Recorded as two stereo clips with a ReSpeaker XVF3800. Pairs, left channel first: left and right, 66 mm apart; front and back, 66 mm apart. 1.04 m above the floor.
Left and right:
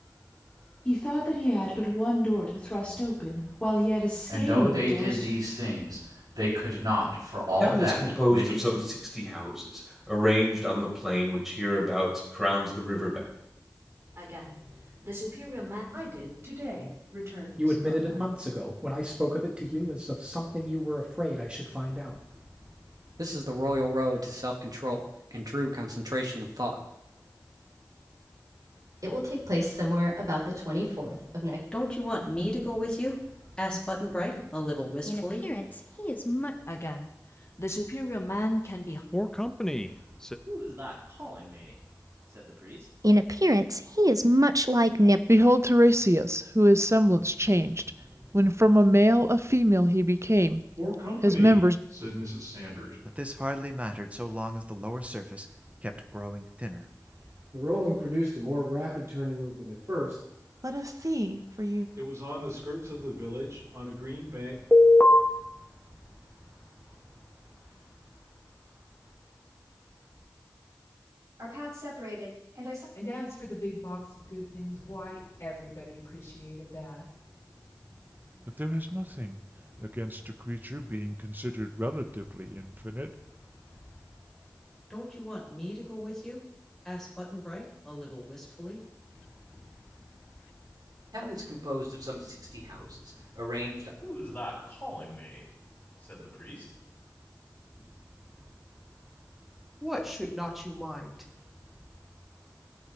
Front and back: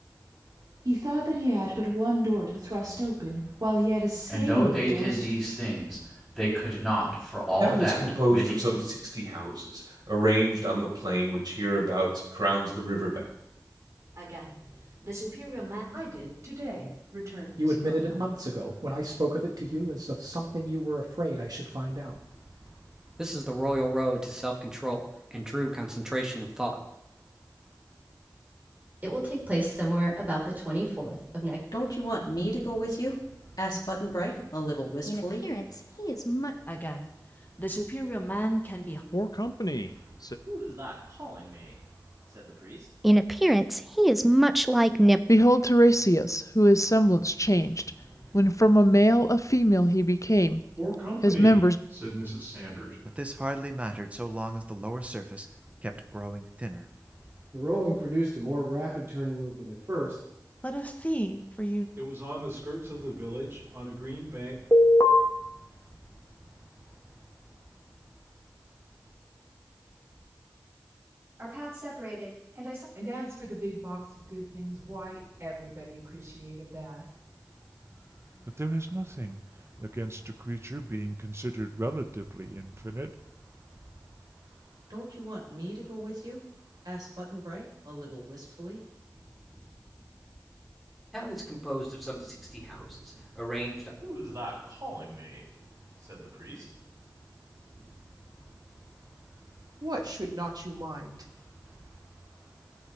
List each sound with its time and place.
0.8 s a woman speaking: 160° left, 2.5 m
4.3 s a man speaking: 95° right, 7 m
7.6 s a man speaking: 175° right, 4 m
14.2 s a woman speaking: 140° right, 3.5 m
15.9 s a woman speaking: 140° right, 5 m
17.6 s a man speaking: 165° right, 1.3 m
23.2 s a man speaking: 100° right, 1.7 m
29.0 s a woman speaking: 115° right, 4 m
31.7 s a woman speaking: 15° left, 2 m
35.0 s a woman speaking: 25° left, 1.3 m
36.7 s a woman speaking: 55° left, 1.2 m
39.1 s a man speaking: 10° left, 0.7 m
40.5 s a man speaking: 140° right, 2 m
43.0 s a woman speaking: 90° right, 0.6 m
45.3 s a woman speaking: 40° right, 0.5 m
50.8 s a man speaking: 120° right, 7.5 m
53.0 s a man speaking: 135° right, 0.8 m
57.5 s a man speaking: 130° right, 2 m
60.6 s a woman speaking: 65° right, 0.9 m
62.0 s a man speaking: 130° right, 3.5 m
64.7 s an alarm: 30° left, 1.4 m
71.4 s a woman speaking: 125° right, 6 m
73.0 s a woman speaking: 130° left, 4 m
78.5 s a man speaking: 145° right, 0.8 m
84.9 s a woman speaking: 175° left, 3.5 m
91.1 s a man speaking: 90° right, 3 m
94.0 s a man speaking: 155° left, 5 m
99.8 s a woman speaking: 175° right, 1.5 m